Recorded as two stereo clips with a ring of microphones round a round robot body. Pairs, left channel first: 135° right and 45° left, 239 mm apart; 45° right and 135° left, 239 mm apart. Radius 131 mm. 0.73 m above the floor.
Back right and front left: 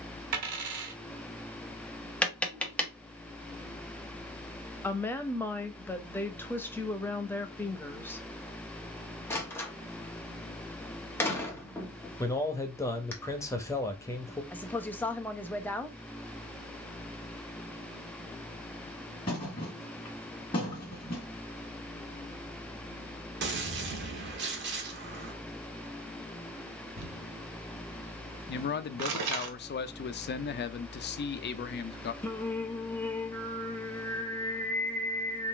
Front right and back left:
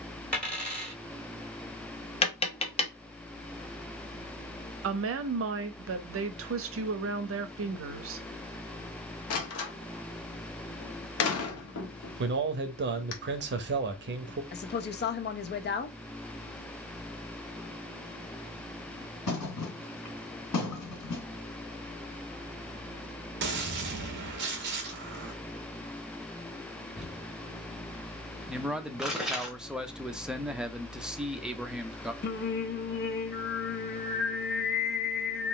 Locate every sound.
0.3 s a dropped coin: 40° left, 1.7 m
2.2 s tapping: 55° right, 1.0 m
4.8 s a woman speaking: 145° left, 0.7 m
9.3 s a door slam: 55° right, 1.0 m
12.2 s a man speaking: 150° left, 0.8 m
14.5 s a woman speaking: 55° right, 0.6 m
19.3 s a thud: 65° right, 2 m
23.4 s a gunshot: 90° left, 1.0 m
27.0 s crumpling: 45° left, 0.8 m
28.5 s a man speaking: 140° right, 0.5 m
32.2 s singing: 55° right, 0.7 m